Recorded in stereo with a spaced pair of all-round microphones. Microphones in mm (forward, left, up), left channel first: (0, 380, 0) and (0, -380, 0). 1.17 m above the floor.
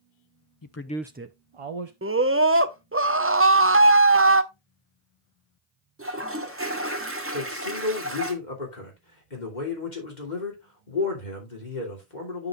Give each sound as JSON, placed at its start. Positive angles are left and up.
{"t": 0.6, "sound": "a man speaking", "side_deg": 30, "distance_m": 0.7}
{"t": 2.0, "sound": "a scream", "side_deg": -20, "distance_m": 0.8}
{"t": 6.0, "sound": "a toilet flushing", "side_deg": -20, "distance_m": 1.6}
{"t": 7.3, "sound": "a man speaking", "side_deg": 85, "distance_m": 3.0}